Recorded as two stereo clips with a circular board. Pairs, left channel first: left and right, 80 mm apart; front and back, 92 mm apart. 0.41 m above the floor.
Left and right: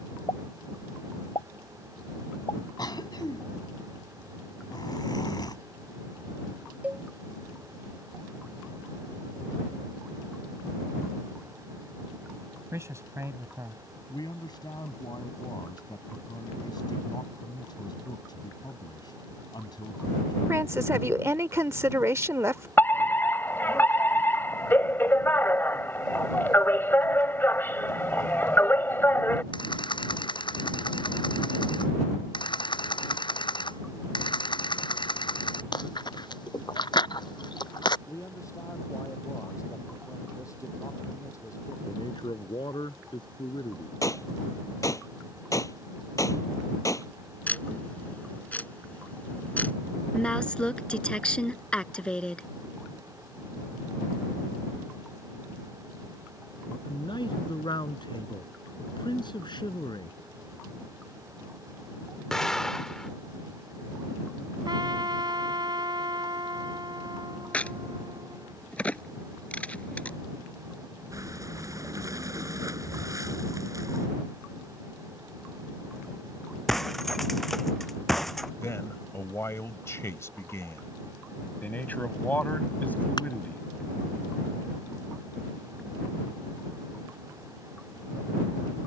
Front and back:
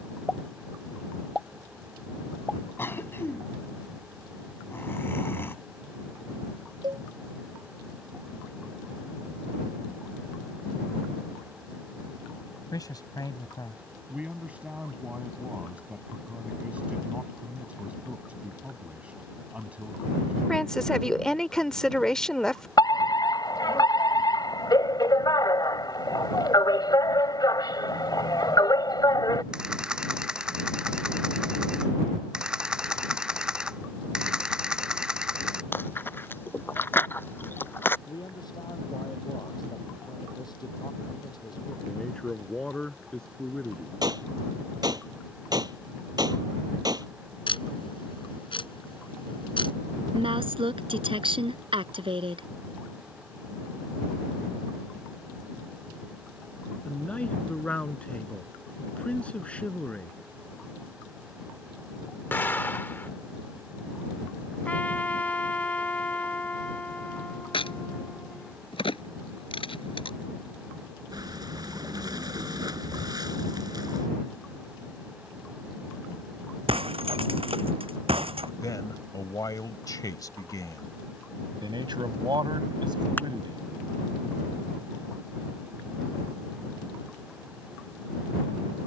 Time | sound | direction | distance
0.3 | a pop | 80° left | ?
2.8 | a cough | 65° left | ?
6.8 | a cowbell | 160° right | ?
12.7 | a man speaking | 40° right | ?
14.1 | a man speaking | 105° left | ?
20.5 | a woman speaking | 80° right | ?
22.8 | a fire alarm | 30° left | ?
29.5 | a camera shutter | 100° left | ?
35.7 | chewing | 65° left | ?
38.1 | a man speaking | 40° left | ?
41.9 | a man speaking | 80° left | ?
44.0 | a gunshot | 135° left | ?
47.5 | ticking | 20° left | ?
50.1 | a woman speaking | 165° left | ?
56.9 | a man speaking | 75° left | ?
62.3 | an explosion | 15° left | ?
64.7 | a trumpet | 75° right | ?
67.5 | a crack | 15° left | ?
71.1 | breathing | 135° right | ?
76.7 | breaking glass | 175° left | ?
78.6 | a man speaking | 40° left | ?
81.6 | a man speaking | 155° left | ?
83.2 | crushing | 70° left | ?